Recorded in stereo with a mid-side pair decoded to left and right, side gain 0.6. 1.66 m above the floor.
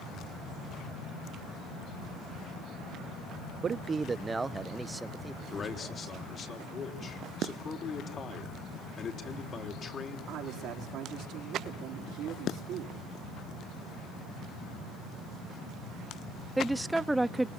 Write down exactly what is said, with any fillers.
Would it be that Nell had any sympathy? Theresa saw herself rich, superbly attired, and attended by a trained... I was satisfied just to look at them and hear them speak. They discovered I could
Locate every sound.
3.6 s a man speaking: 35° right, 0.8 m; by 6.2 s straight ahead, 2.5 m
5.5 s a man speaking: 35° left, 3.5 m
10.3 s a woman speaking: 65° right, 4.5 m
16.6 s a woman speaking: 10° right, 0.8 m